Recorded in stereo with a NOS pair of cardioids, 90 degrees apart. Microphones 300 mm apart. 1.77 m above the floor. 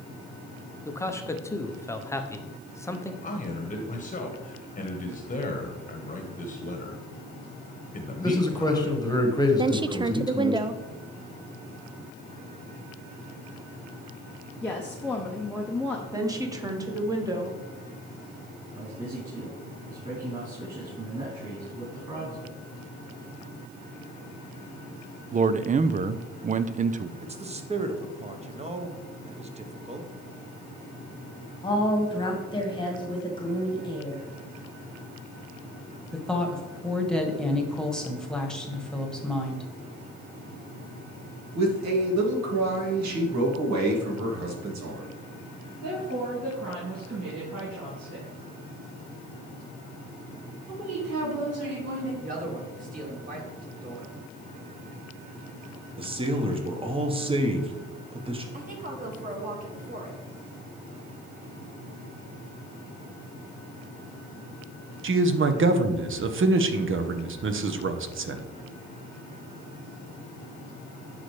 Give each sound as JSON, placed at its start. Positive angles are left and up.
{"t": 0.8, "sound": "a man speaking", "azimuth_deg": 10, "distance_m": 0.8}
{"t": 3.2, "sound": "a man speaking", "azimuth_deg": 25, "distance_m": 1.2}
{"t": 8.2, "sound": "a man speaking", "azimuth_deg": 15, "distance_m": 1.5}
{"t": 9.6, "sound": "a woman speaking", "azimuth_deg": -15, "distance_m": 0.6}
{"t": 14.6, "sound": "a woman speaking", "azimuth_deg": 5, "distance_m": 0.8}
{"t": 16.1, "sound": "a woman speaking", "azimuth_deg": -10, "distance_m": 1.3}
{"t": 18.8, "sound": "a man speaking", "azimuth_deg": -20, "distance_m": 3.5}
{"t": 25.3, "sound": "a man speaking", "azimuth_deg": -25, "distance_m": 0.5}
{"t": 27.2, "sound": "a man speaking", "azimuth_deg": -20, "distance_m": 1.2}
{"t": 31.6, "sound": "a woman speaking", "azimuth_deg": 15, "distance_m": 1.4}
{"t": 36.1, "sound": "a woman speaking", "azimuth_deg": 5, "distance_m": 1.7}
{"t": 41.5, "sound": "a man speaking", "azimuth_deg": -70, "distance_m": 2.5}
{"t": 45.8, "sound": "a woman speaking", "azimuth_deg": -60, "distance_m": 3.0}
{"t": 50.7, "sound": "a woman speaking", "azimuth_deg": -65, "distance_m": 4.0}
{"t": 52.2, "sound": "a man speaking", "azimuth_deg": -25, "distance_m": 3.0}
{"t": 56.0, "sound": "a man speaking", "azimuth_deg": -20, "distance_m": 1.3}
{"t": 58.5, "sound": "a woman speaking", "azimuth_deg": -30, "distance_m": 1.9}
{"t": 65.0, "sound": "a man speaking", "azimuth_deg": -45, "distance_m": 1.0}